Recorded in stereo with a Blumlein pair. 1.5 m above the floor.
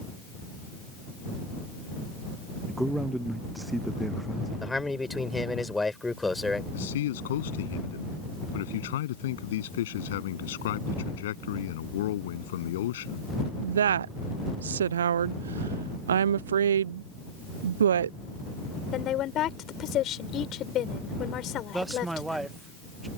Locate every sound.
2.7 s a man speaking: 5° right
4.6 s a man speaking: 5° left
6.7 s a man speaking: 55° left
13.6 s a woman speaking: 65° right
18.9 s a woman speaking: 30° left
21.7 s a man speaking: 5° right